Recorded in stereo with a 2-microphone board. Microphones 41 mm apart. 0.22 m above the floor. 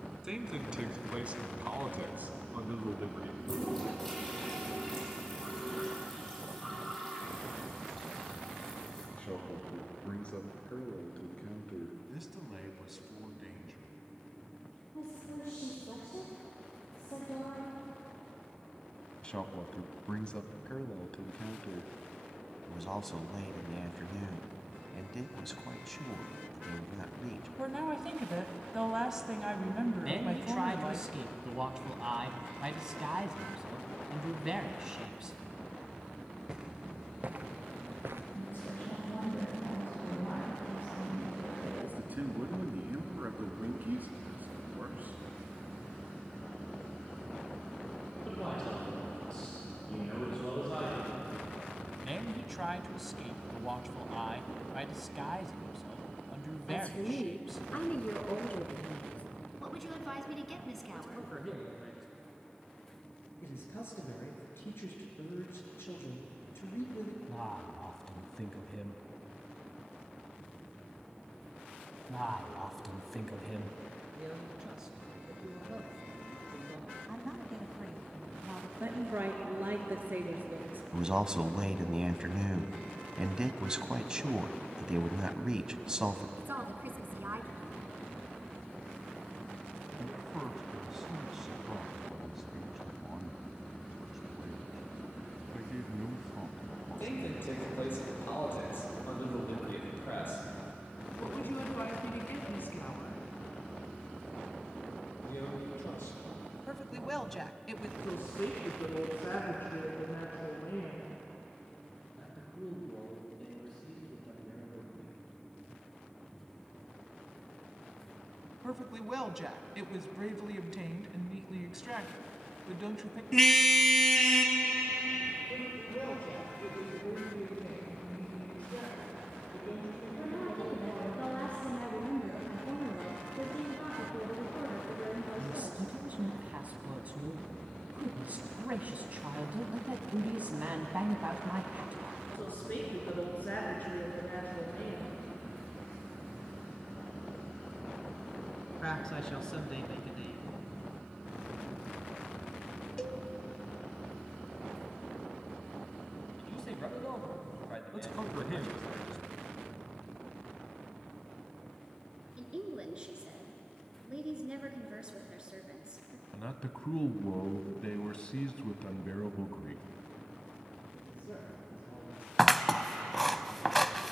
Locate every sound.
0.2 s a man speaking: 15° right (ahead or behind), 1.8 m; by 3.3 s 45° right (ahead or behind), 2 m
3.4 s a toilet flushing: 15° left (ahead or behind), 10 m
9.2 s a man speaking: 30° left (ahead or behind), 3 m
12.1 s a man speaking: 5° right (ahead or behind), 1.7 m
14.9 s a woman speaking: 65° left (ahead or behind), 5.5 m
19.2 s a man speaking: 25° left (ahead or behind), 1.1 m
22.7 s a man speaking: 5° left (ahead or behind), 1.2 m
27.6 s a woman speaking: 15° right (ahead or behind), 1.1 m
30.0 s a man speaking: 15° right (ahead or behind), 1.2 m
36.5 s footsteps: 10° right (ahead or behind), 2.5 m; by 38.2 s 70° right (ahead or behind), 1.5 m
38.3 s a woman speaking: 55° left (ahead or behind), 8 m
41.8 s a man speaking: 45° right (ahead or behind), 2.5 m
48.2 s a man speaking: 20° left (ahead or behind), 7 m
52.0 s a man speaking: 5° right (ahead or behind), 1.0 m
56.7 s a woman speaking: 35° left (ahead or behind), 2 m
59.6 s a woman speaking: centre (ahead or behind), 1.9 m
60.9 s a man speaking: centre (ahead or behind), 2.5 m
63.4 s a man speaking: 70° left (ahead or behind), 4 m
67.3 s a man speaking: 15° left (ahead or behind), 1.2 m
72.1 s a man speaking: centre (ahead or behind), 1.7 m
74.1 s a man speaking: 15° right (ahead or behind), 3 m
77.1 s a woman speaking: 10° right (ahead or behind), 1.4 m
78.8 s a woman speaking: 45° right (ahead or behind), 3.5 m
80.9 s a man speaking: 20° right (ahead or behind), 1.1 m
86.4 s a woman speaking: 55° right (ahead or behind), 2 m
90.0 s a man speaking: 10° right (ahead or behind), 1.1 m
97.0 s a man speaking: 55° left (ahead or behind), 6 m
101.2 s a woman speaking: 55° left (ahead or behind), 2.5 m
105.2 s a man speaking: 65° left (ahead or behind), 5.5 m
106.7 s a woman speaking: 5° left (ahead or behind), 1.0 m
108.0 s a woman speaking: 60° left (ahead or behind), 2.5 m
112.1 s a man speaking: 25° left (ahead or behind), 8 m
118.6 s a woman speaking: 10° right (ahead or behind), 1.3 m
123.3 s a car horn: 10° left (ahead or behind), 3 m
125.5 s a woman speaking: 35° left (ahead or behind), 6 m
130.2 s a woman speaking: 30° left (ahead or behind), 2.5 m
135.4 s a woman speaking: 40° right (ahead or behind), 1.5 m
142.3 s a woman speaking: 45° left (ahead or behind), 3.5 m
148.8 s a man speaking: 20° left (ahead or behind), 2 m
153.0 s a cowbell: 20° left (ahead or behind), 0.9 m
156.4 s a man speaking: 15° left (ahead or behind), 1.5 m
157.9 s a man speaking: 10° left (ahead or behind), 1.7 m
162.4 s a woman speaking: 20° right (ahead or behind), 3 m
166.3 s a man speaking: 25° left (ahead or behind), 1.2 m
170.9 s a man speaking: 55° left (ahead or behind), 5.5 m
172.4 s scissors: 5° left (ahead or behind), 0.6 m